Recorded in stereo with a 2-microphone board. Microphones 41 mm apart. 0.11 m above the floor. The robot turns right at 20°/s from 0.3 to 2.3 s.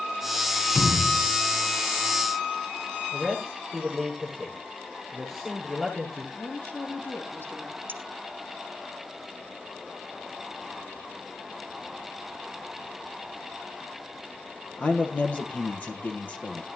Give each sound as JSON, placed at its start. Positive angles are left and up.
{"t": 0.8, "sound": "a thud", "side_deg": 50, "distance_m": 3.5}
{"t": 3.1, "sound": "a man speaking", "side_deg": 10, "distance_m": 8.0}
{"t": 6.3, "sound": "a woman speaking", "side_deg": 65, "distance_m": 4.5}
{"t": 7.9, "sound": "a clink", "side_deg": -60, "distance_m": 1.7}
{"t": 14.8, "sound": "a man speaking", "side_deg": 40, "distance_m": 2.5}